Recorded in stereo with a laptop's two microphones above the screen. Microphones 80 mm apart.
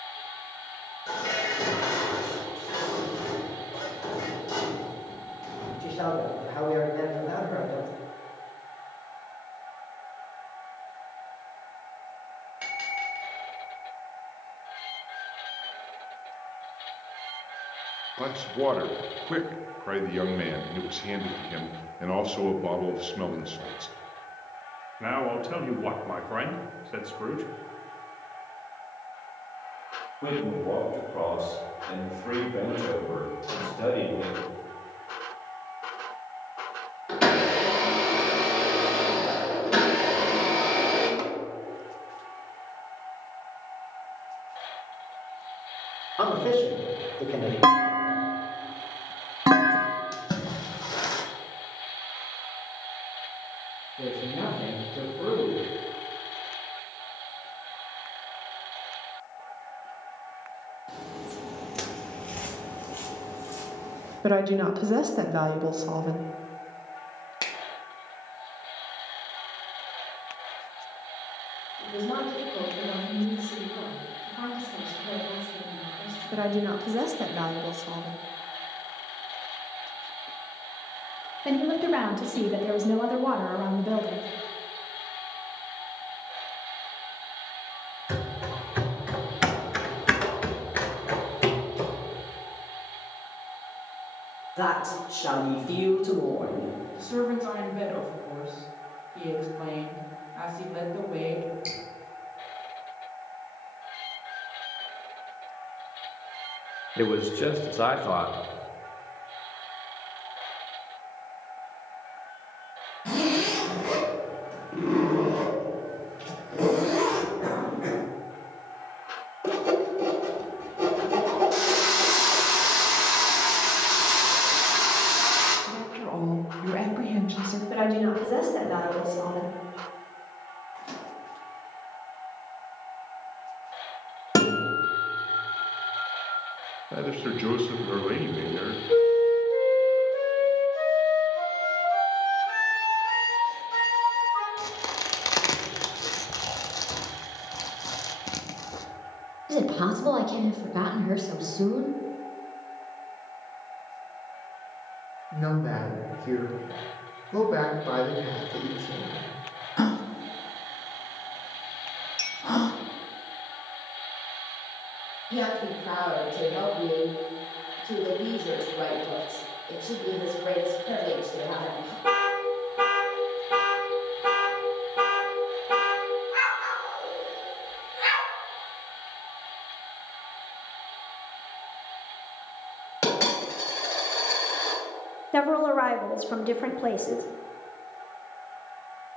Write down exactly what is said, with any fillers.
Giselle, how we are together without her, I don't. Let's water, quick, cried the young man, and it was handed to him, and also a bottle of smelling salts. Now I'll tell you what, my friend, said Scrooge. Quentin walked across, and the three bent over and studied him. I'm efficient, the Canadian. There's nothing to prove. But I do not possess that valuable solvent. It was not difficult for one who knew the city well to find a space where both spoke without question. But I do not possess that valuable solvent. Then he looked around to see that there was no other water around the building. That shall ye feel to morn. The servants are in bed, of course, he explained, as he led the way. It was just as I thought. Your apprehensions are... But I do not possess that valuable solvent. Either Sir Joseph or Lady Maynard. Is it possible I can have forgotten her so soon? No matter, Hero. Go back by the path that you came. He ought to be proud to help you to the leisure to write books. It should be his greatest privilege to have it. Several arrivals from different places.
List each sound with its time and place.
1.1 s dishes clattering: 45° left (ahead or behind), 2 m
5.8 s a man speaking: 60° left (ahead or behind), 1.9 m
12.6 s a bell: 15° right (ahead or behind), 1.4 m
18.2 s a man speaking: 10° right (ahead or behind), 0.6 m
25.0 s a man speaking: 10° right (ahead or behind), 0.8 m
30.2 s a man speaking: 30° left (ahead or behind), 2 m
33.4 s a microwave: 55° left (ahead or behind), 3 m
37.1 s a blender: 10° left (ahead or behind), 1.8 m
41.2 s tapping: 50° right (ahead or behind), 0.7 m
46.2 s a man speaking: 30° left (ahead or behind), 2.5 m
47.6 s a clunk: 50° right (ahead or behind), 0.5 m
50.1 s a splash: 60° left (ahead or behind), 0.7 m
54.0 s a man speaking: 40° left (ahead or behind), 1.3 m
60.9 s footsteps: 10° right (ahead or behind), 1.4 m; by 64.1 s 30° left (ahead or behind), 1.7 m
64.2 s a woman speaking: 60° right (ahead or behind), 0.5 m
67.4 s a finger snap: 60° left (ahead or behind), 1.0 m
71.8 s a woman speaking: 75° left (ahead or behind), 3 m
76.3 s a woman speaking: 40° right (ahead or behind), 0.5 m
81.5 s a woman speaking: 10° right (ahead or behind), 0.8 m
88.1 s running footsteps: 30° right (ahead or behind), 1.4 m; by 92.0 s 35° left (ahead or behind), 1.6 m
94.6 s a woman speaking: 35° left (ahead or behind), 1.6 m
97.0 s a woman speaking: 10° right (ahead or behind), 2 m
101.7 s dripping: 10° right (ahead or behind), 2 m
107.0 s a man speaking: 30° left (ahead or behind), 0.7 m
113.0 s a zipper: 20° left (ahead or behind), 1.5 m
117.4 s a cough: 25° left (ahead or behind), 2.5 m
119.4 s sawing: 35° right (ahead or behind), 1.9 m
121.5 s a drill: centre (ahead or behind), 2.0 m
125.7 s a woman speaking: 20° left (ahead or behind), 0.8 m
127.7 s a woman speaking: 85° left, 3 m
130.8 s a microwave: 15° left (ahead or behind), 2.5 m
134.3 s a guitar: 50° left (ahead or behind), 0.7 m
136.9 s a man speaking: 15° right (ahead or behind), 0.5 m
138.9 s a flute: 60° left (ahead or behind), 1.1 m
144.6 s a crack: 45° left (ahead or behind), 0.5 m
149.5 s a woman speaking: 60° right (ahead or behind), 0.9 m
155.3 s a man speaking: 35° left (ahead or behind), 1.7 m
159.8 s a gasp: 40° left (ahead or behind), 0.6 m
162.2 s a clink: 75° left (ahead or behind), 0.7 m
165.3 s a woman speaking: 85° left, 2 m
172.0 s an alarm: 20° right (ahead or behind), 1.6 m
176.3 s an explosion: 80° left, 3 m
183.0 s a dropped coin: 40° left (ahead or behind), 3 m
185.3 s a woman speaking: 20° left (ahead or behind), 0.6 m